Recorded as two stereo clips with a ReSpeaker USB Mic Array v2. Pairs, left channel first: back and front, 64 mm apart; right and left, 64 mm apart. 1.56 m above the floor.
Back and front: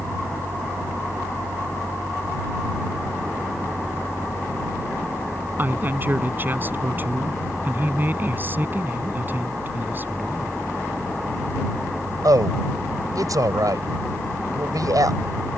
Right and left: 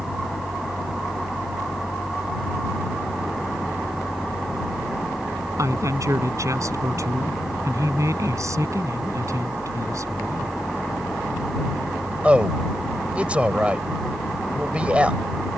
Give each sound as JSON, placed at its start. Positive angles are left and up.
{"t": 5.6, "sound": "a woman speaking", "azimuth_deg": 60}
{"t": 12.2, "sound": "a man speaking", "azimuth_deg": 20}